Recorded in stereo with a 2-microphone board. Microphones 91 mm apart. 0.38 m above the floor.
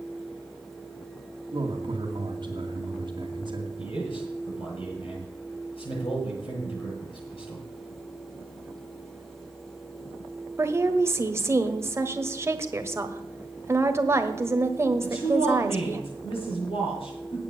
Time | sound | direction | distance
1.5 | a man speaking | 55° right (ahead or behind) | 2 m
3.8 | a man speaking | 80° left | 8.5 m
10.6 | a woman speaking | 30° right (ahead or behind) | 1.3 m
15.0 | a woman speaking | 80° left | 7.5 m